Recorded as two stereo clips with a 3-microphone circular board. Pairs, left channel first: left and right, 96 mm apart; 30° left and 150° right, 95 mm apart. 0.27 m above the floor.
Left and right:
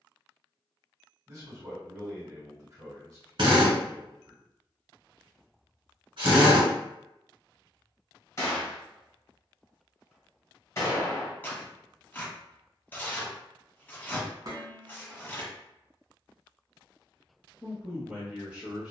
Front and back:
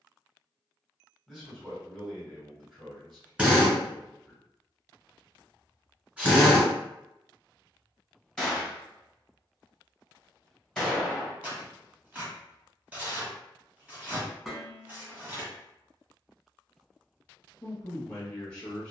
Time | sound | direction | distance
1.3 | a man speaking | 65° right | 1.7 m
3.4 | a drill | 70° right | 1.5 m
8.4 | a gunshot | 115° left | 1.3 m
11.4 | tearing paper | 145° left | 1.1 m
14.4 | dishes clattering | 60° right | 1.6 m
17.6 | a man speaking | 25° right | 0.9 m